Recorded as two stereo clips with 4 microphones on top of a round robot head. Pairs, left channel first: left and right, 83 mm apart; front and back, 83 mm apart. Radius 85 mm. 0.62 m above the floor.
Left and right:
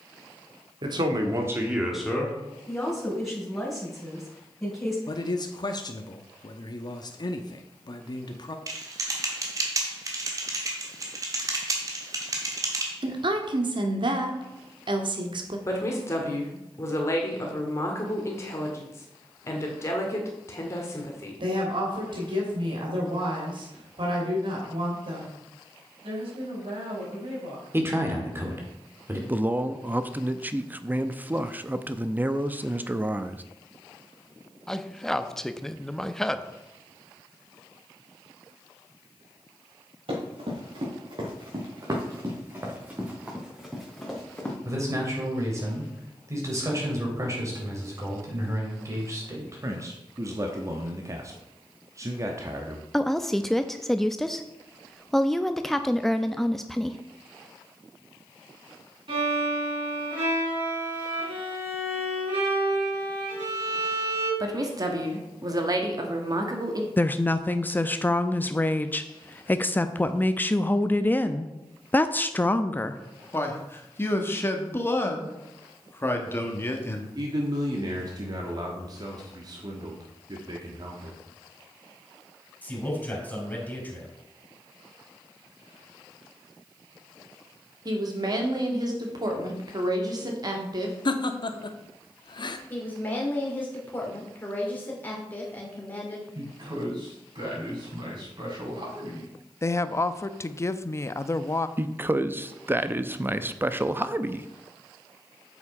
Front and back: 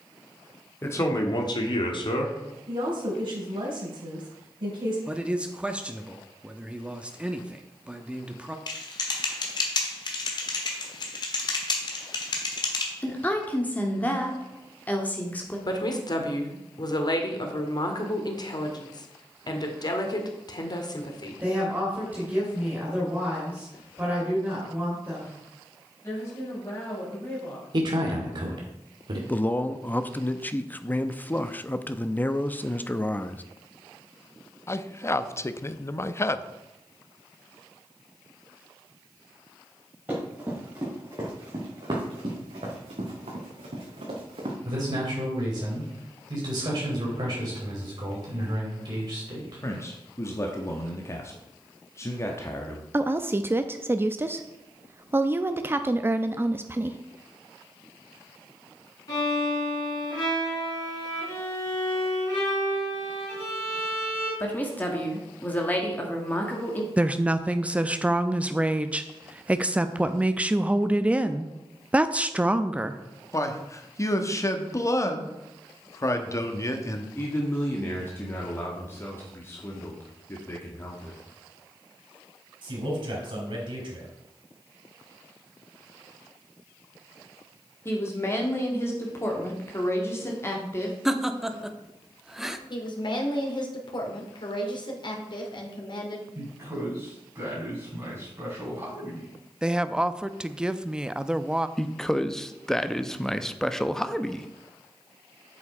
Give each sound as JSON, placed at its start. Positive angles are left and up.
{"t": 0.8, "sound": "a man speaking", "azimuth_deg": -65, "distance_m": 1.7}
{"t": 2.7, "sound": "a woman speaking", "azimuth_deg": 175, "distance_m": 4.0}
{"t": 5.1, "sound": "a man speaking", "azimuth_deg": 105, "distance_m": 0.9}
{"t": 8.7, "sound": "typing on a keyboard", "azimuth_deg": -40, "distance_m": 1.5}
{"t": 13.0, "sound": "a woman speaking", "azimuth_deg": -75, "distance_m": 1.4}
{"t": 15.7, "sound": "a woman speaking", "azimuth_deg": 30, "distance_m": 1.9}
{"t": 21.4, "sound": "a woman speaking", "azimuth_deg": -110, "distance_m": 2.5}
{"t": 26.0, "sound": "a woman speaking", "azimuth_deg": -65, "distance_m": 4.0}
{"t": 27.7, "sound": "a man speaking", "azimuth_deg": -150, "distance_m": 1.8}
{"t": 29.3, "sound": "a man speaking", "azimuth_deg": -45, "distance_m": 0.6}
{"t": 34.7, "sound": "a man speaking", "azimuth_deg": 10, "distance_m": 0.6}
{"t": 40.1, "sound": "running footsteps", "azimuth_deg": -110, "distance_m": 5.0}
{"t": 44.6, "sound": "a man speaking", "azimuth_deg": -140, "distance_m": 4.0}
{"t": 49.6, "sound": "a man speaking", "azimuth_deg": -50, "distance_m": 1.0}
{"t": 52.9, "sound": "a woman speaking", "azimuth_deg": 175, "distance_m": 0.6}
{"t": 59.1, "sound": "a violin", "azimuth_deg": -55, "distance_m": 4.5}
{"t": 64.4, "sound": "a woman speaking", "azimuth_deg": -65, "distance_m": 1.6}
{"t": 67.0, "sound": "a woman speaking", "azimuth_deg": 125, "distance_m": 0.6}
{"t": 73.3, "sound": "a man speaking", "azimuth_deg": 35, "distance_m": 1.4}
{"t": 77.2, "sound": "a man speaking", "azimuth_deg": -60, "distance_m": 1.5}
{"t": 82.6, "sound": "a man speaking", "azimuth_deg": 160, "distance_m": 5.0}
{"t": 87.8, "sound": "a woman speaking", "azimuth_deg": -60, "distance_m": 1.9}
{"t": 91.0, "sound": "laughter", "azimuth_deg": 95, "distance_m": 1.1}
{"t": 92.7, "sound": "a woman speaking", "azimuth_deg": 20, "distance_m": 2.5}
{"t": 96.3, "sound": "a man speaking", "azimuth_deg": -120, "distance_m": 5.5}
{"t": 99.6, "sound": "a woman speaking", "azimuth_deg": 105, "distance_m": 0.6}
{"t": 101.8, "sound": "a man speaking", "azimuth_deg": -80, "distance_m": 0.6}